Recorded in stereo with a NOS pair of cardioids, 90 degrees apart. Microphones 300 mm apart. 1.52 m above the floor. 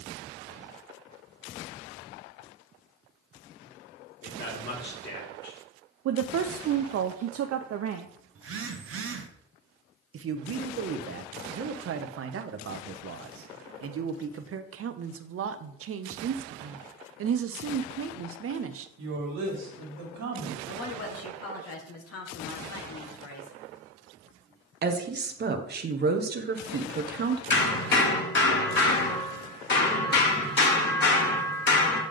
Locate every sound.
4.2 s a man speaking: 35° left, 3 m
6.0 s a woman speaking: 55° right, 0.6 m
8.3 s a phone buzzing: 50° right, 1.0 m
10.1 s a man speaking: 50° right, 0.9 m
14.7 s a woman speaking: 50° right, 0.8 m
19.0 s a woman speaking: 65° right, 2.0 m
20.7 s a woman speaking: 55° left, 1.4 m
24.8 s a woman speaking: 35° right, 0.9 m
27.5 s hammering: 40° left, 2.5 m